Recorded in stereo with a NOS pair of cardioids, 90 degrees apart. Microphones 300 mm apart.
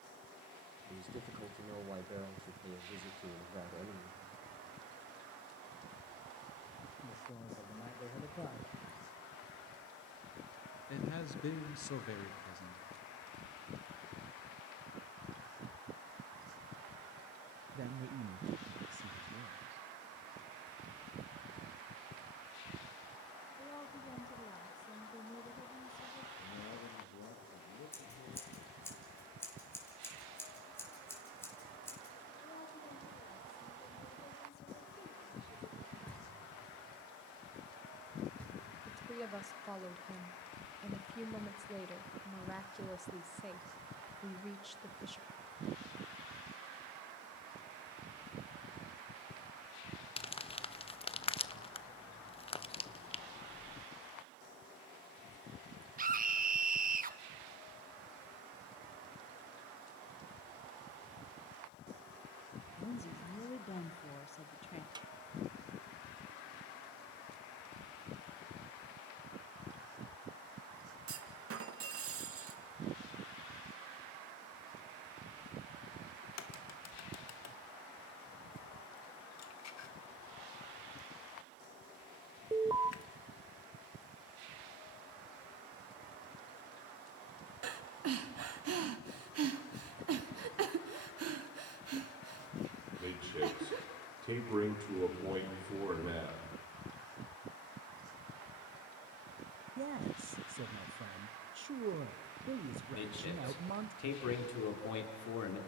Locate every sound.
0.9 s a man speaking: 15° right, 2 m
7.0 s a man speaking: 10° left, 1.8 m
10.9 s a man speaking: 45° left, 1.5 m
17.7 s a man speaking: 40° right, 0.5 m
23.6 s a woman speaking: 15° left, 2.5 m
26.4 s a man speaking: 70° left, 2.5 m
27.9 s scissors: 10° left, 5 m
32.4 s a woman speaking: 30° left, 6 m
36.1 s knocking: 5° left, 5 m
38.9 s a woman speaking: straight ahead, 1.4 m
50.2 s crumpling: 20° left, 1.0 m
56.0 s a scream: 30° right, 1.5 m
62.8 s a woman speaking: 20° left, 1.5 m
65.0 s a snare drum: 15° right, 1.2 m
71.1 s a clunk: 50° right, 2.0 m
76.2 s a crack: 65° left, 1.9 m
82.5 s an alarm: 15° right, 0.9 m
87.6 s breathing: 55° right, 1.6 m
93.0 s a man speaking: 15° right, 7 m
99.8 s a man speaking: 40° right, 1.3 m
102.9 s a man speaking: 70° left, 4.5 m